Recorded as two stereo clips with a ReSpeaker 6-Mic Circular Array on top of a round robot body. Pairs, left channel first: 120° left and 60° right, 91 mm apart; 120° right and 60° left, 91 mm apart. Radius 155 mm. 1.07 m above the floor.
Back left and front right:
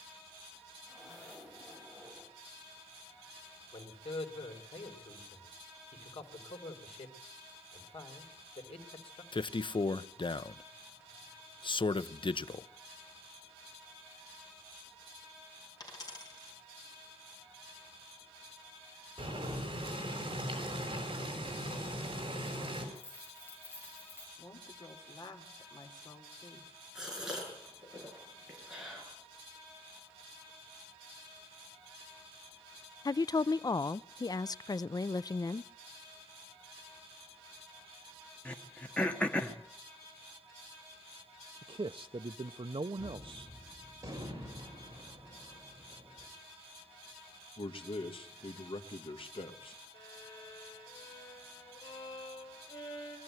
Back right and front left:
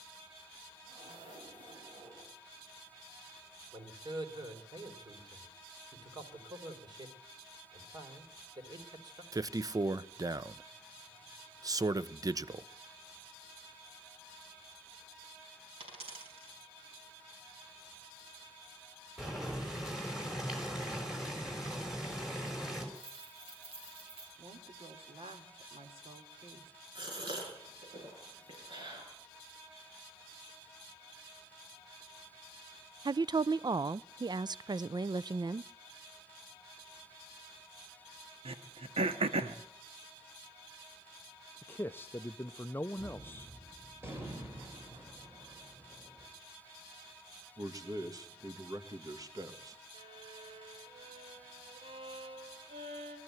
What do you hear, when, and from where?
0.8 s a zipper: 30° left, 9 m
3.7 s a man speaking: 105° left, 3.5 m
9.3 s a man speaking: 105° left, 0.8 m
15.8 s a dropped coin: 70° left, 5 m
19.2 s boiling: 25° right, 5 m
22.9 s keys jangling: 55° left, 5 m
24.4 s a woman speaking: 75° left, 3 m
26.9 s a gasp: 25° left, 7.5 m
33.0 s a woman speaking: 85° left, 0.5 m
38.5 s throat clearing: 45° left, 1.5 m
41.6 s a man speaking: 55° right, 0.6 m
43.0 s a gunshot: 5° right, 5 m
47.6 s a man speaking: 110° left, 2.0 m
49.9 s a violin: 75° left, 3.5 m